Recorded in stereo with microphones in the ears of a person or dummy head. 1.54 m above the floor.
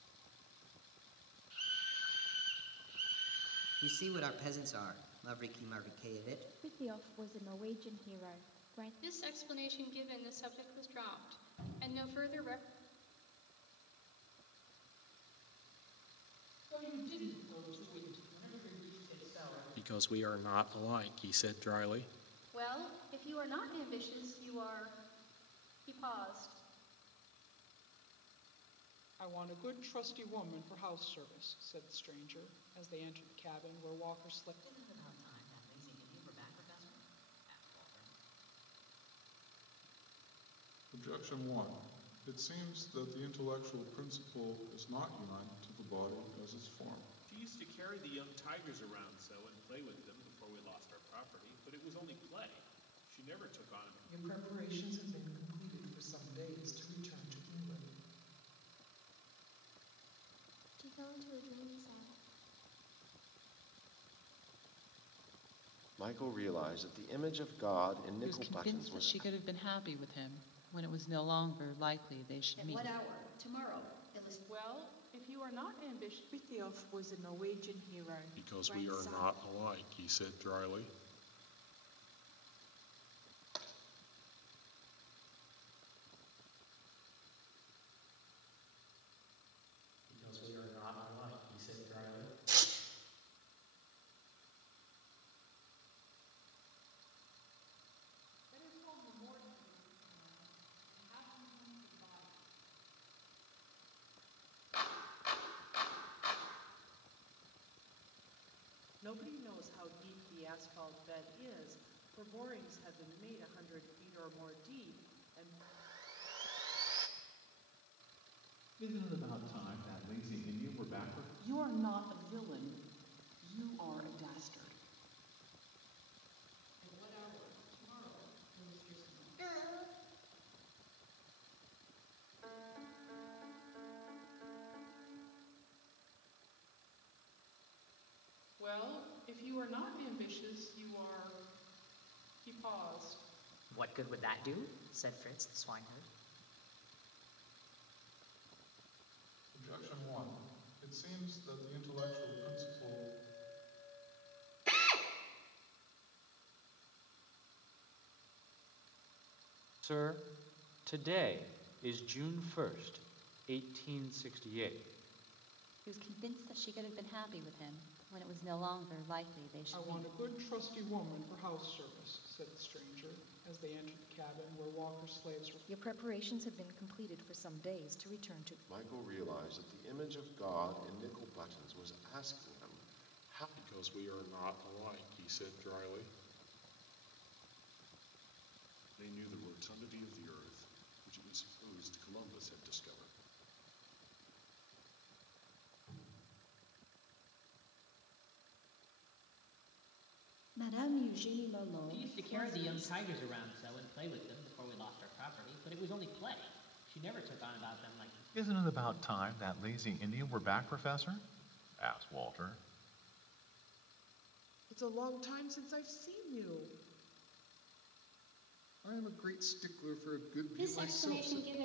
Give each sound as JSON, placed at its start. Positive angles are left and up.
{"t": 1.5, "sound": "a scream", "side_deg": 60, "distance_m": 7.0}
{"t": 3.8, "sound": "a man speaking", "side_deg": -60, "distance_m": 1.2}
{"t": 6.6, "sound": "a woman speaking", "side_deg": -5, "distance_m": 0.6}
{"t": 9.0, "sound": "a woman speaking", "side_deg": 65, "distance_m": 2.5}
{"t": 11.6, "sound": "a cupboard door", "side_deg": 65, "distance_m": 9.5}
{"t": 16.7, "sound": "a woman speaking", "side_deg": 35, "distance_m": 8.5}
{"t": 18.3, "sound": "a man speaking", "side_deg": 85, "distance_m": 6.0}
{"t": 19.8, "sound": "a man speaking", "side_deg": 65, "distance_m": 0.6}
{"t": 22.5, "sound": "a woman speaking", "side_deg": 10, "distance_m": 4.0}
{"t": 29.2, "sound": "a woman speaking", "side_deg": 45, "distance_m": 1.1}
{"t": 34.6, "sound": "a man speaking", "side_deg": 80, "distance_m": 5.0}
{"t": 40.9, "sound": "a man speaking", "side_deg": 65, "distance_m": 2.0}
{"t": 47.3, "sound": "a man speaking", "side_deg": 55, "distance_m": 2.5}
{"t": 54.1, "sound": "a woman speaking", "side_deg": 35, "distance_m": 6.5}
{"t": 60.8, "sound": "a woman speaking", "side_deg": 85, "distance_m": 1.8}
{"t": 66.0, "sound": "a man speaking", "side_deg": 5, "distance_m": 1.1}
{"t": 68.2, "sound": "a woman speaking", "side_deg": 60, "distance_m": 0.8}
{"t": 72.6, "sound": "a woman speaking", "side_deg": 60, "distance_m": 4.0}
{"t": 74.5, "sound": "a woman speaking", "side_deg": -5, "distance_m": 1.7}
{"t": 76.3, "sound": "a woman speaking", "side_deg": -10, "distance_m": 1.6}
{"t": 78.4, "sound": "a man speaking", "side_deg": 75, "distance_m": 0.8}
{"t": 83.5, "sound": "tapping", "side_deg": 0, "distance_m": 2.0}
{"t": 90.1, "sound": "a man speaking", "side_deg": 70, "distance_m": 5.5}
{"t": 92.5, "sound": "tearing paper", "side_deg": -20, "distance_m": 1.4}
{"t": 98.5, "sound": "a woman speaking", "side_deg": 65, "distance_m": 5.0}
{"t": 104.7, "sound": "a clap", "side_deg": 45, "distance_m": 3.5}
{"t": 109.0, "sound": "a woman speaking", "side_deg": 0, "distance_m": 2.0}
{"t": 115.6, "sound": "sawing", "side_deg": -20, "distance_m": 1.6}
{"t": 118.8, "sound": "a man speaking", "side_deg": 50, "distance_m": 2.5}
{"t": 121.4, "sound": "a woman speaking", "side_deg": -30, "distance_m": 3.5}
{"t": 126.8, "sound": "a woman speaking", "side_deg": 45, "distance_m": 8.0}
{"t": 129.4, "sound": "a child speaking", "side_deg": 50, "distance_m": 3.5}
{"t": 132.4, "sound": "a piano", "side_deg": -5, "distance_m": 1.9}
{"t": 138.6, "sound": "a woman speaking", "side_deg": 60, "distance_m": 4.0}
{"t": 143.7, "sound": "a man speaking", "side_deg": 70, "distance_m": 1.4}
{"t": 149.5, "sound": "a man speaking", "side_deg": 80, "distance_m": 6.5}
{"t": 152.0, "sound": "a bell", "side_deg": 50, "distance_m": 7.5}
{"t": 154.7, "sound": "a drill", "side_deg": 5, "distance_m": 1.9}
{"t": 159.8, "sound": "a man speaking", "side_deg": -10, "distance_m": 0.9}
{"t": 165.9, "sound": "a woman speaking", "side_deg": -10, "distance_m": 1.1}
{"t": 169.7, "sound": "a woman speaking", "side_deg": 50, "distance_m": 1.7}
{"t": 175.7, "sound": "a woman speaking", "side_deg": 10, "distance_m": 1.0}
{"t": 178.7, "sound": "a man speaking", "side_deg": 0, "distance_m": 2.5}
{"t": 183.6, "sound": "a man speaking", "side_deg": 55, "distance_m": 1.5}
{"t": 189.0, "sound": "a man speaking", "side_deg": 60, "distance_m": 1.8}
{"t": 195.9, "sound": "a cupboard door", "side_deg": 70, "distance_m": 7.0}
{"t": 200.6, "sound": "a woman speaking", "side_deg": 75, "distance_m": 1.1}
{"t": 201.9, "sound": "a man speaking", "side_deg": 30, "distance_m": 1.8}
{"t": 208.3, "sound": "a man speaking", "side_deg": 5, "distance_m": 0.8}
{"t": 214.7, "sound": "a woman speaking", "side_deg": 80, "distance_m": 1.3}
{"t": 218.8, "sound": "a man speaking", "side_deg": 70, "distance_m": 1.5}
{"t": 220.6, "sound": "a woman speaking", "side_deg": -45, "distance_m": 3.5}